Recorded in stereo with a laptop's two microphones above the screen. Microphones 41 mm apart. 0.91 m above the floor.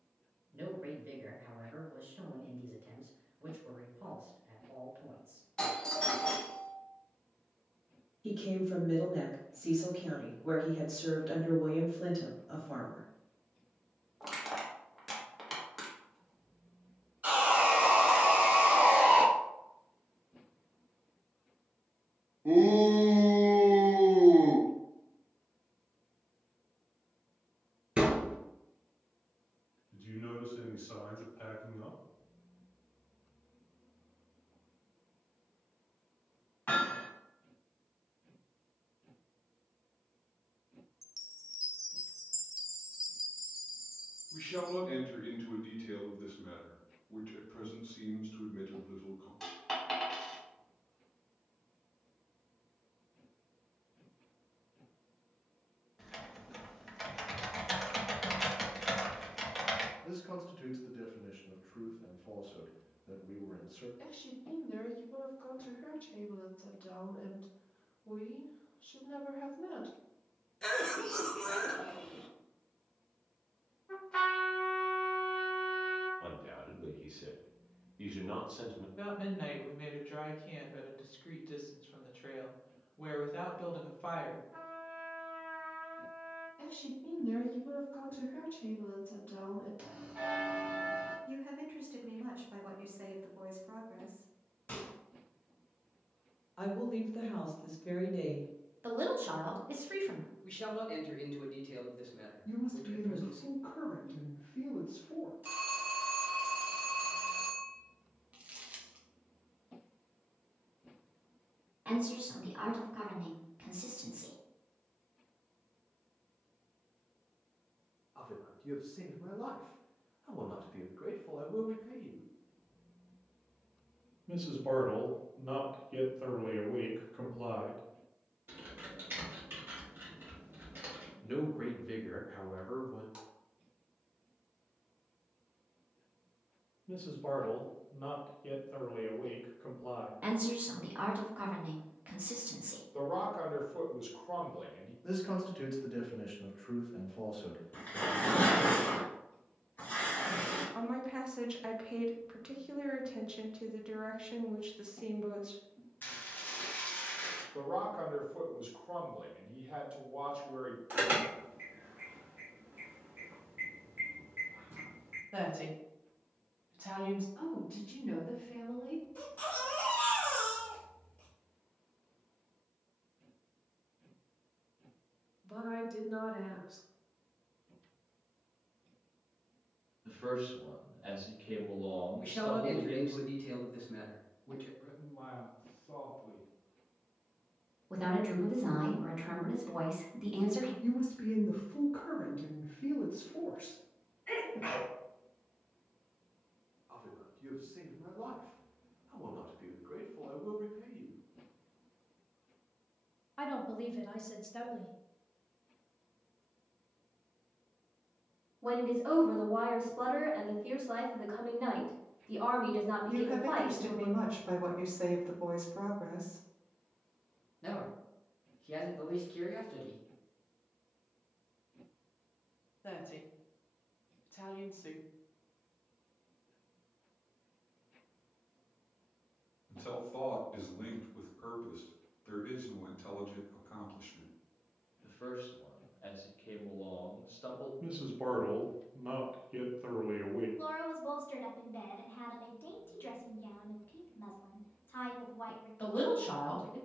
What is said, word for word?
No great vigor, however, was shown in these attempts, which were repulsed at all points. He came from Middle Neck, Cecil County, where he had served under William Flintham, a farmer. Did you notice any signs of packing up? We shall not enter into a detail of this matter, which at present seems to admit of little comment. This constitutes the definition of truth and falsehood, that we were in search. If she'd been there, you would have gone to her table and sat down, and we should never have met. Undoubtedly, he said. These are not sentimental. About midnight, we made a dry camp at a discreet distance from the trail, where, without building a fire... If she'd been there, you would have gone to her table and sat down, and... You have interested me much by what you say of the boy's progress. I will leave the house this very day. The little child is free from her. We shall not enter into a detail of this matter. You must be in the full current and feel its force. Answers on the art of governing consistency. Avenant, you have saved my life. I will not be ungrateful. I will repay you. Missus Bartle, not yet thoroughly awake, complied. No great vigor, however, was... Missus Bartle, not yet thoroughly awake, complied. Answers on the art of governing consistency. The rock underfoot was crumbling, and... This constitutes the definition of truth and falsehood. On my passage, I paid particular attention to the direction which the steamboats... The rock underfoot was crumbling, and he had to watch where he... Thirty. Italians... Oh, did you know the family? But I did not ask. The first one, as he came along... We shall not enter into a detail of this matter, which... Maya, softly. Without a droop of his eye or a tremor in his voice, the answer came... You must be in the full current and feel its force. Avenant, you have saved my life. I will not be ungrateful. I will repay you. I don't believe it, I said stoutly. When it is over the wires splutter and the fierce life of the coming night, the army does not begin to fight. You have interested me much by what you say of the boy's progress. Never. He hasn't the least curiosity. Thirty. Italian soup. Until thought is linked with purpose, there is no intelligent accomplishment. The first one, as he came along, stumbled... Missus Bartle, not yet thoroughly awake. Laura was bolstered up in bed and had on a dainty dressing gown of pink muslin, tied with white ribbons. The little child...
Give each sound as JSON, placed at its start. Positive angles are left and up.
{"t": 0.5, "sound": "a man speaking", "side_deg": -70, "distance_m": 1.3}
{"t": 5.6, "sound": "a doorbell", "side_deg": 25, "distance_m": 0.7}
{"t": 8.2, "sound": "a woman speaking", "side_deg": 5, "distance_m": 0.9}
{"t": 14.2, "sound": "crushing", "side_deg": 0, "distance_m": 0.9}
{"t": 17.2, "sound": "sawing", "side_deg": -45, "distance_m": 1.3}
{"t": 22.4, "sound": "a shout", "side_deg": -65, "distance_m": 0.6}
{"t": 28.0, "sound": "a thud", "side_deg": -30, "distance_m": 1.0}
{"t": 29.9, "sound": "a man speaking", "side_deg": 65, "distance_m": 1.5}
{"t": 36.7, "sound": "hammering", "side_deg": 60, "distance_m": 1.6}
{"t": 41.0, "sound": "a chime", "side_deg": -10, "distance_m": 0.5}
{"t": 44.3, "sound": "a man speaking", "side_deg": 45, "distance_m": 0.9}
{"t": 49.4, "sound": "a dropped coin", "side_deg": 10, "distance_m": 0.7}
{"t": 56.0, "sound": "typing on a keyboard", "side_deg": 0, "distance_m": 0.6}
{"t": 60.0, "sound": "a man speaking", "side_deg": 5, "distance_m": 0.7}
{"t": 64.0, "sound": "a woman speaking", "side_deg": 40, "distance_m": 0.8}
{"t": 70.6, "sound": "a cough", "side_deg": 20, "distance_m": 0.6}
{"t": 73.9, "sound": "a trumpet", "side_deg": 25, "distance_m": 0.5}
{"t": 76.2, "sound": "a man speaking", "side_deg": -25, "distance_m": 0.8}
{"t": 79.0, "sound": "a woman speaking", "side_deg": 35, "distance_m": 1.0}
{"t": 84.5, "sound": "a trumpet", "side_deg": -35, "distance_m": 1.2}
{"t": 86.6, "sound": "a woman speaking", "side_deg": 45, "distance_m": 1.7}
{"t": 89.8, "sound": "a bell", "side_deg": -40, "distance_m": 1.5}
{"t": 91.3, "sound": "a woman speaking", "side_deg": -55, "distance_m": 0.7}
{"t": 94.7, "sound": "a microwave", "side_deg": 55, "distance_m": 1.6}
{"t": 96.6, "sound": "a woman speaking", "side_deg": 20, "distance_m": 0.6}
{"t": 98.8, "sound": "a woman speaking", "side_deg": -65, "distance_m": 0.6}
{"t": 100.4, "sound": "a man speaking", "side_deg": 35, "distance_m": 0.7}
{"t": 102.5, "sound": "a woman speaking", "side_deg": 60, "distance_m": 0.8}
{"t": 105.4, "sound": "a phone ringing", "side_deg": -60, "distance_m": 1.4}
{"t": 108.3, "sound": "crumpling", "side_deg": -40, "distance_m": 0.6}
{"t": 111.8, "sound": "a woman speaking", "side_deg": -45, "distance_m": 1.8}
{"t": 118.2, "sound": "a man speaking", "side_deg": 5, "distance_m": 0.6}
{"t": 124.3, "sound": "a man speaking", "side_deg": -15, "distance_m": 1.0}
{"t": 128.5, "sound": "typing on a keyboard", "side_deg": -70, "distance_m": 1.0}
{"t": 131.2, "sound": "a man speaking", "side_deg": 0, "distance_m": 0.7}
{"t": 133.1, "sound": "a splash", "side_deg": -35, "distance_m": 0.9}
{"t": 136.9, "sound": "a man speaking", "side_deg": 40, "distance_m": 0.8}
{"t": 140.2, "sound": "a woman speaking", "side_deg": -45, "distance_m": 0.8}
{"t": 142.9, "sound": "a man speaking", "side_deg": -10, "distance_m": 1.1}
{"t": 145.0, "sound": "a man speaking", "side_deg": 5, "distance_m": 1.0}
{"t": 147.7, "sound": "tearing paper", "side_deg": 55, "distance_m": 1.7}
{"t": 150.8, "sound": "a woman speaking", "side_deg": -20, "distance_m": 0.5}
{"t": 156.0, "sound": "dishes clattering", "side_deg": 55, "distance_m": 0.6}
{"t": 157.5, "sound": "a man speaking", "side_deg": -30, "distance_m": 1.1}
{"t": 160.9, "sound": "an alarm", "side_deg": -55, "distance_m": 1.1}
{"t": 165.3, "sound": "a woman speaking", "side_deg": -40, "distance_m": 0.7}
{"t": 167.3, "sound": "a woman speaking", "side_deg": 35, "distance_m": 0.9}
{"t": 169.2, "sound": "a baby crying", "side_deg": 45, "distance_m": 1.2}
{"t": 175.4, "sound": "a woman speaking", "side_deg": -5, "distance_m": 0.9}
{"t": 180.1, "sound": "a man speaking", "side_deg": -35, "distance_m": 1.6}
{"t": 182.2, "sound": "a man speaking", "side_deg": 45, "distance_m": 1.7}
{"t": 184.8, "sound": "a man speaking", "side_deg": 55, "distance_m": 1.2}
{"t": 187.9, "sound": "a woman speaking", "side_deg": -15, "distance_m": 1.0}
{"t": 190.8, "sound": "a woman speaking", "side_deg": 55, "distance_m": 1.8}
{"t": 194.3, "sound": "a sneeze", "side_deg": 50, "distance_m": 1.1}
{"t": 196.9, "sound": "a man speaking", "side_deg": -55, "distance_m": 0.9}
{"t": 203.4, "sound": "a woman speaking", "side_deg": 15, "distance_m": 0.7}
{"t": 208.6, "sound": "a woman speaking", "side_deg": -45, "distance_m": 1.3}
{"t": 213.1, "sound": "a woman speaking", "side_deg": -50, "distance_m": 1.1}
{"t": 217.6, "sound": "a man speaking", "side_deg": 20, "distance_m": 0.6}
{"t": 222.8, "sound": "a woman speaking", "side_deg": 60, "distance_m": 0.6}
{"t": 229.7, "sound": "a man speaking", "side_deg": 60, "distance_m": 1.0}
{"t": 235.0, "sound": "a man speaking", "side_deg": 65, "distance_m": 0.6}
{"t": 237.8, "sound": "a man speaking", "side_deg": -25, "distance_m": 0.5}
{"t": 240.6, "sound": "a woman speaking", "side_deg": 65, "distance_m": 0.7}
{"t": 245.8, "sound": "a woman speaking", "side_deg": 45, "distance_m": 1.5}